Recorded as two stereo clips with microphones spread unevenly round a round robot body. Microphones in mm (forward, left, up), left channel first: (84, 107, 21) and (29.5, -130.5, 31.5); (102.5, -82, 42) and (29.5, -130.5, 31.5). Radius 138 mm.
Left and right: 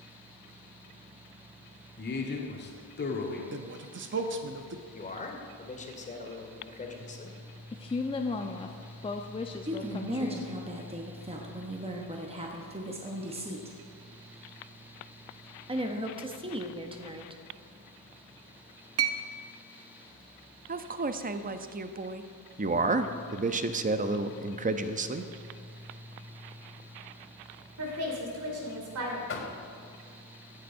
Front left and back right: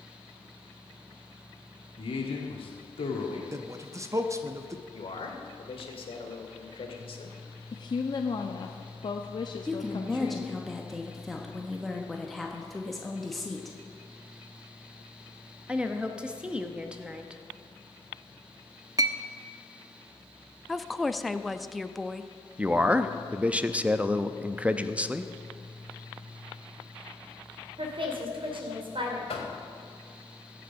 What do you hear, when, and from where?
2.0 s a man speaking: 40° left, 1.7 m
3.5 s a man speaking: 120° right, 0.8 m
4.9 s a man speaking: 15° left, 2.0 m
7.7 s a woman speaking: 20° left, 0.7 m
9.7 s a woman speaking: 70° right, 1.1 m
15.7 s a woman speaking: 130° right, 0.9 m
19.0 s a clink: 110° right, 0.8 m
20.7 s a woman speaking: 65° right, 0.6 m
22.6 s a man speaking: 110° right, 0.6 m
27.8 s a woman speaking: 140° right, 2.5 m
29.3 s knocking: 40° left, 1.9 m